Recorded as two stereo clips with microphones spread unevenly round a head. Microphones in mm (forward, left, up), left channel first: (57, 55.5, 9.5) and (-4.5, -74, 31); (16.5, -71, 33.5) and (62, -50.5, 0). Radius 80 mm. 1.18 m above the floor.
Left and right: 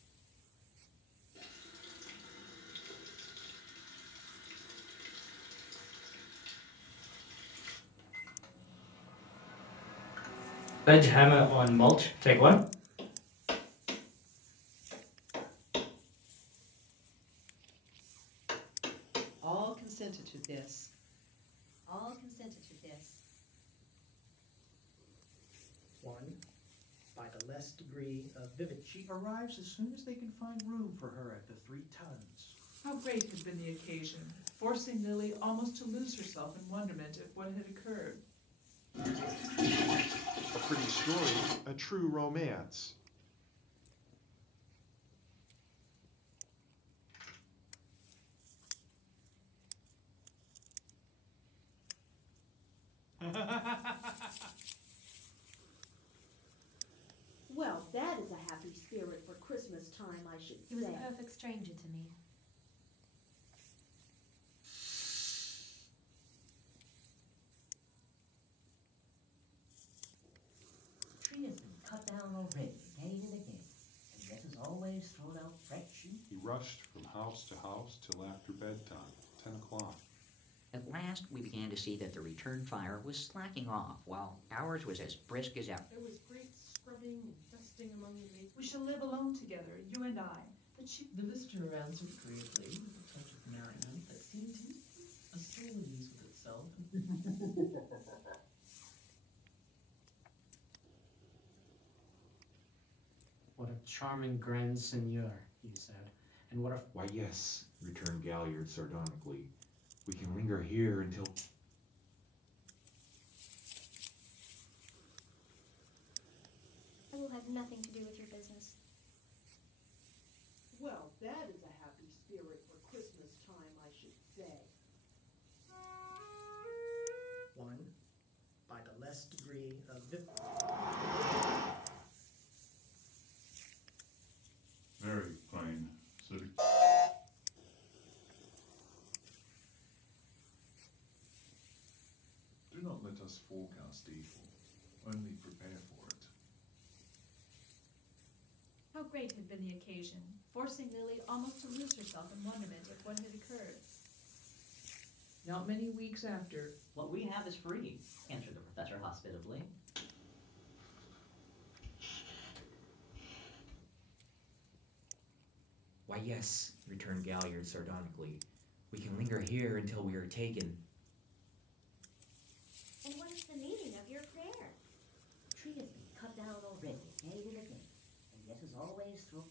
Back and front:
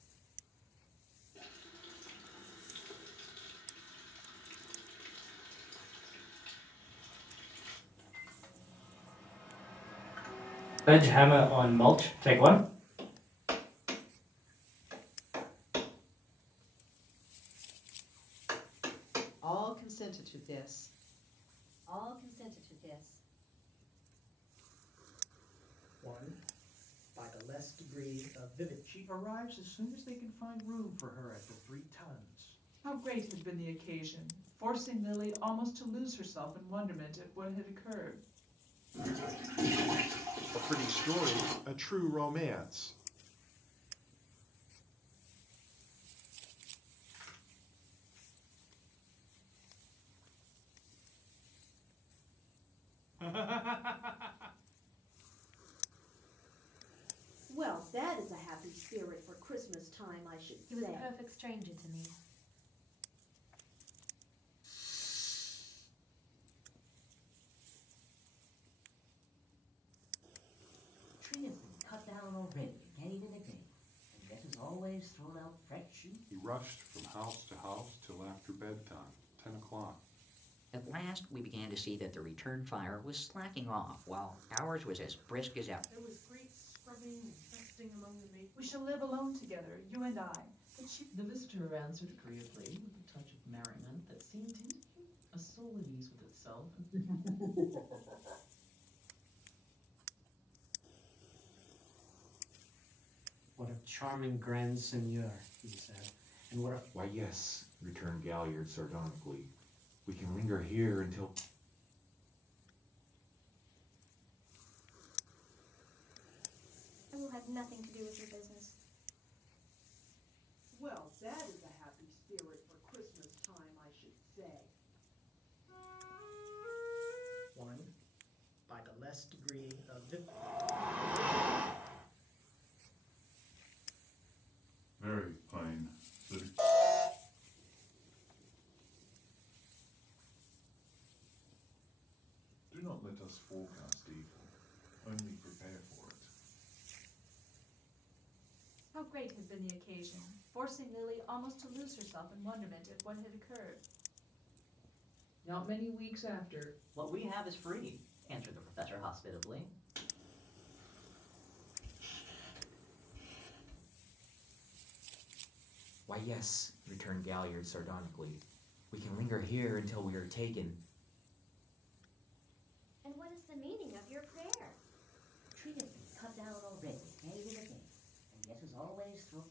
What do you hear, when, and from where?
1.4 s a running tap: 135° left, 0.8 m
6.8 s a microwave: 140° left, 0.5 m
10.9 s hammering: 70° left, 1.0 m
13.0 s hammering: 20° left, 2.5 m
19.4 s a woman speaking: 165° right, 0.5 m
21.9 s a woman speaking: 70° left, 0.9 m
26.0 s a man speaking: 15° right, 1.7 m
28.9 s a man speaking: 125° left, 0.9 m
32.8 s a woman speaking: 50° left, 1.2 m
38.9 s a toilet flushing: 5° left, 2 m
40.5 s a man speaking: 15° right, 0.7 m
47.1 s a crack: 20° left, 1.6 m
53.1 s laughter: 20° right, 1.1 m
57.5 s a woman speaking: 10° left, 0.6 m
60.7 s a woman speaking: 20° right, 1.0 m
64.6 s a hiss: 165° right, 0.8 m
71.1 s a man speaking: 165° left, 0.9 m
76.3 s a man speaking: 15° left, 0.6 m
80.7 s a man speaking: 15° right, 0.6 m
85.9 s a woman speaking: 10° left, 2.5 m
88.5 s a woman speaking: 20° left, 2 m
91.1 s a woman speaking: 40° left, 1.7 m
96.9 s laughter: 30° left, 1.6 m
103.6 s a man speaking: 5° right, 1.8 m
106.9 s a man speaking: 10° right, 0.7 m
111.4 s keys jangling: 100° right, 0.6 m
117.1 s a woman speaking: 15° left, 0.6 m
120.7 s a woman speaking: 60° left, 0.9 m
125.7 s a flute: 145° right, 1.0 m
127.5 s a man speaking: 25° right, 1.4 m
130.3 s a whoosh: 65° right, 0.5 m
135.0 s a man speaking: 100° left, 1.2 m
136.6 s an alarm: 5° left, 1.6 m
142.7 s a man speaking: 125° left, 0.9 m
148.9 s a woman speaking: 25° left, 1.1 m
155.4 s a woman speaking: 140° left, 0.8 m
156.9 s a man speaking: 30° left, 0.8 m
159.9 s writing: straight ahead, 2.0 m
166.1 s a man speaking: 140° right, 0.5 m
173.0 s a woman speaking: 50° left, 0.8 m
175.5 s a man speaking: 10° right, 2 m